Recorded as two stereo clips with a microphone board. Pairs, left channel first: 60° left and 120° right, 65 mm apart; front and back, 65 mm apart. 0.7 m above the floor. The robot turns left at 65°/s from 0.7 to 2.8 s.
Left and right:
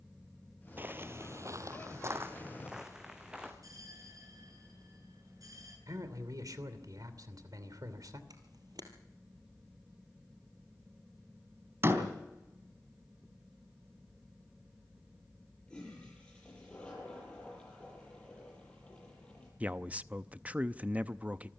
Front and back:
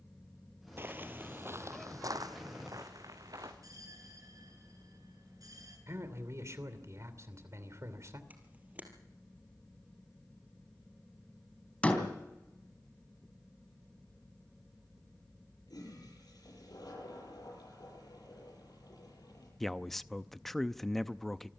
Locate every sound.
0.8 s footsteps: 155° right, 0.8 m; by 3.5 s 165° left, 3.5 m
3.6 s a bell: 150° right, 8.5 m
5.9 s a man speaking: 140° right, 2.5 m
8.3 s a camera shutter: 115° right, 2.5 m
11.8 s a door slam: 70° right, 3 m
15.7 s a toilet flushing: 15° right, 9 m
19.6 s a man speaking: 80° right, 0.6 m